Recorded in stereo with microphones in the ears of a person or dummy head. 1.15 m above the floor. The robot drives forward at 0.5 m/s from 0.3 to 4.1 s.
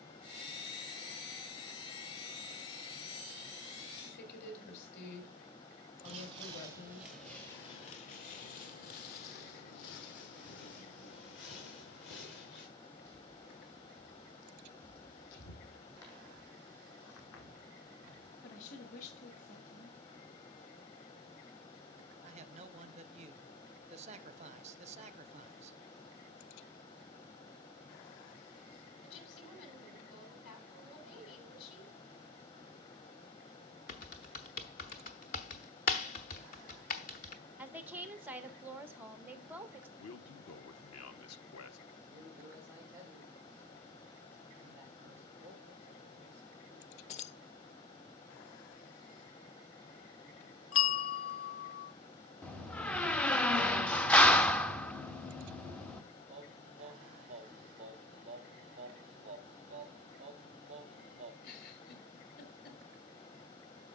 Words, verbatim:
Ticketed or stayed on local wetlands. But I should wish to accept them. I have no one but you. The sacrifice, the sacrifice. The gypsy woman wouldn't go without her little baby, would she? As they came in sight of Flora's home, they both explained. Will you go with me on this quest? You'll do as I tell you. That most hopeless is.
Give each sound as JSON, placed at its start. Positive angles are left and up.
{"t": 4.0, "sound": "a woman speaking", "side_deg": 60, "distance_m": 5.0}
{"t": 6.0, "sound": "footsteps", "side_deg": -30, "distance_m": 1.6}
{"t": 13.1, "sound": "footsteps", "side_deg": 55, "distance_m": 2.0}
{"t": 18.4, "sound": "a woman speaking", "side_deg": 45, "distance_m": 1.7}
{"t": 22.2, "sound": "a man speaking", "side_deg": -35, "distance_m": 0.8}
{"t": 29.0, "sound": "a woman speaking", "side_deg": 70, "distance_m": 8.0}
{"t": 33.9, "sound": "typing on a keyboard", "side_deg": 45, "distance_m": 1.0}
{"t": 37.6, "sound": "a woman speaking", "side_deg": -10, "distance_m": 1.0}
{"t": 40.0, "sound": "a man speaking", "side_deg": 70, "distance_m": 0.8}
{"t": 42.0, "sound": "a man speaking", "side_deg": -15, "distance_m": 4.5}
{"t": 47.1, "sound": "keys jangling", "side_deg": 40, "distance_m": 0.5}
{"t": 50.7, "sound": "a bell", "side_deg": 65, "distance_m": 1.0}
{"t": 52.4, "sound": "a door slam", "side_deg": 5, "distance_m": 0.8}
{"t": 56.3, "sound": "singing", "side_deg": -35, "distance_m": 1.0}
{"t": 61.4, "sound": "a giggle", "side_deg": 55, "distance_m": 2.0}